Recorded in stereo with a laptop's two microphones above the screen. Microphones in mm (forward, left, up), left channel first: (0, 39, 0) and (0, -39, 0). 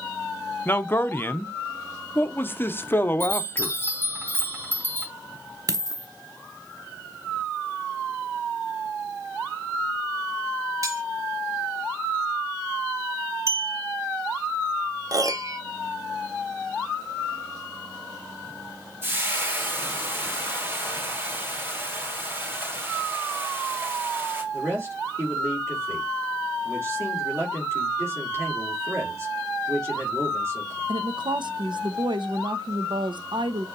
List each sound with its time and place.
0.7 s a man speaking: 25° left (ahead or behind), 0.8 m
3.2 s a chime: 30° right (ahead or behind), 4.5 m
5.7 s a dropped coin: 50° right (ahead or behind), 0.9 m
10.8 s cutlery clinking: 45° right (ahead or behind), 4 m
13.5 s a clink: 40° right (ahead or behind), 5.5 m
15.1 s a piano: 45° right (ahead or behind), 0.8 m
19.0 s frying: 25° right (ahead or behind), 3 m
24.5 s a man speaking: 35° right (ahead or behind), 4 m
30.9 s a woman speaking: 80° right, 0.9 m